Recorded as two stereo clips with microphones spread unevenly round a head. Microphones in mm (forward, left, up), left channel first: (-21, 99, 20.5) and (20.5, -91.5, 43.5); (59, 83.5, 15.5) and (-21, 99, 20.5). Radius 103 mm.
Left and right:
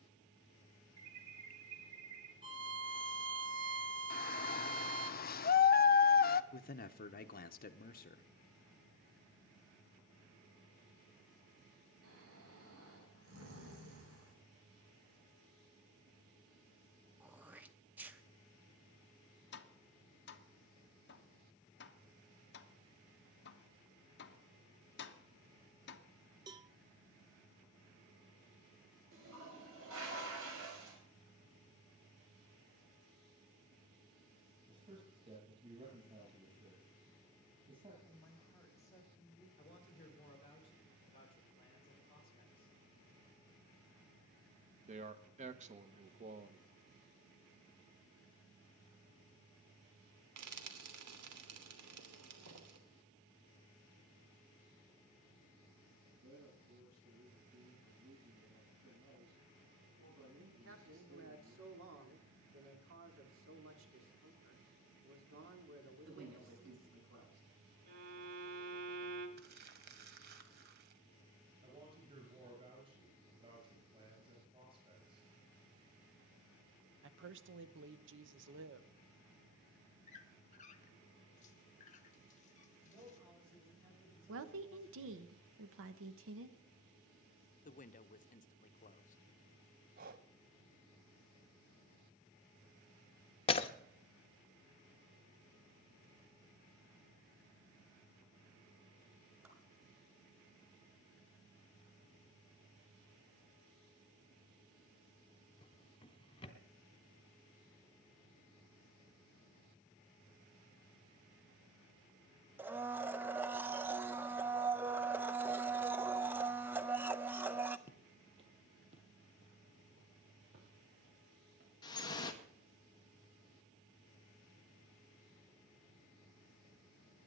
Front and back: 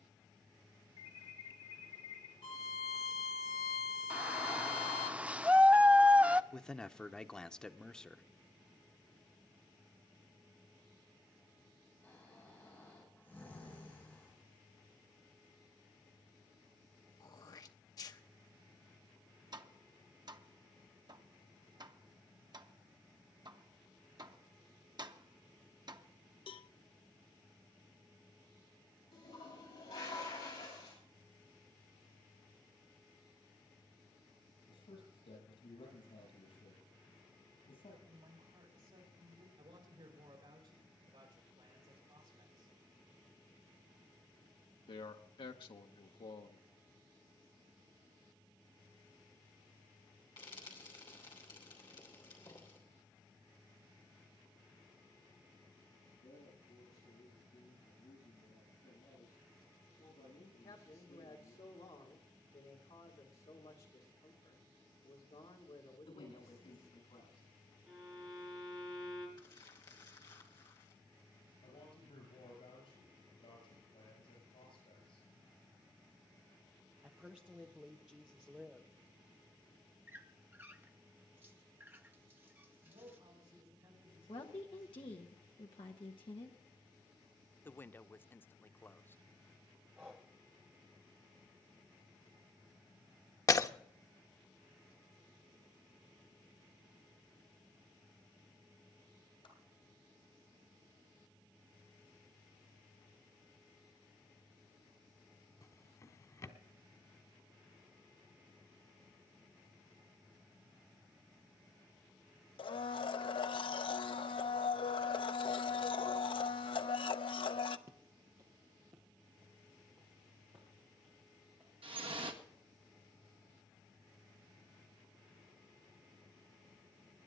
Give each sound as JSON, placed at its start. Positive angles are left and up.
{"t": 1.0, "sound": "an alarm", "azimuth_deg": -15, "distance_m": 2.0}
{"t": 2.4, "sound": "a violin", "azimuth_deg": -15, "distance_m": 1.7}
{"t": 4.1, "sound": "a shout", "azimuth_deg": 95, "distance_m": 0.9}
{"t": 6.5, "sound": "a man speaking", "azimuth_deg": 70, "distance_m": 0.8}
{"t": 12.0, "sound": "snoring", "azimuth_deg": -90, "distance_m": 7.0}
{"t": 17.2, "sound": "throat clearing", "azimuth_deg": -5, "distance_m": 0.7}
{"t": 19.5, "sound": "tapping", "azimuth_deg": 135, "distance_m": 1.1}
{"t": 26.5, "sound": "a cowbell", "azimuth_deg": -10, "distance_m": 0.6}
{"t": 29.1, "sound": "a toilet flushing", "azimuth_deg": -60, "distance_m": 6.5}
{"t": 34.7, "sound": "a man speaking", "azimuth_deg": -15, "distance_m": 8.0}
{"t": 38.0, "sound": "a woman speaking", "azimuth_deg": 180, "distance_m": 6.0}
{"t": 39.6, "sound": "a man speaking", "azimuth_deg": 170, "distance_m": 4.5}
{"t": 44.9, "sound": "a man speaking", "azimuth_deg": -20, "distance_m": 1.3}
{"t": 50.4, "sound": "frying", "azimuth_deg": -80, "distance_m": 2.5}
{"t": 56.2, "sound": "a man speaking", "azimuth_deg": -55, "distance_m": 9.5}
{"t": 60.5, "sound": "a man speaking", "azimuth_deg": -55, "distance_m": 3.0}
{"t": 66.0, "sound": "a woman speaking", "azimuth_deg": -45, "distance_m": 10.0}
{"t": 67.9, "sound": "a violin", "azimuth_deg": -115, "distance_m": 2.0}
{"t": 69.4, "sound": "crumpling", "azimuth_deg": -60, "distance_m": 1.4}
{"t": 71.6, "sound": "a man speaking", "azimuth_deg": -15, "distance_m": 7.0}
{"t": 77.0, "sound": "a woman speaking", "azimuth_deg": -105, "distance_m": 1.0}
{"t": 80.1, "sound": "a squeak", "azimuth_deg": 140, "distance_m": 0.9}
{"t": 82.8, "sound": "a man speaking", "azimuth_deg": -145, "distance_m": 7.5}
{"t": 84.3, "sound": "a woman speaking", "azimuth_deg": -55, "distance_m": 1.0}
{"t": 87.7, "sound": "a woman speaking", "azimuth_deg": 55, "distance_m": 0.8}
{"t": 90.0, "sound": "breathing", "azimuth_deg": -115, "distance_m": 0.7}
{"t": 93.5, "sound": "breaking glass", "azimuth_deg": 35, "distance_m": 0.9}
{"t": 99.4, "sound": "a whoosh", "azimuth_deg": 0, "distance_m": 3.0}
{"t": 105.6, "sound": "a drawer", "azimuth_deg": 35, "distance_m": 1.4}
{"t": 112.6, "sound": "a blender", "azimuth_deg": 5, "distance_m": 0.6}
{"t": 117.9, "sound": "footsteps", "azimuth_deg": -145, "distance_m": 1.4}
{"t": 121.8, "sound": "dripping", "azimuth_deg": 170, "distance_m": 1.7}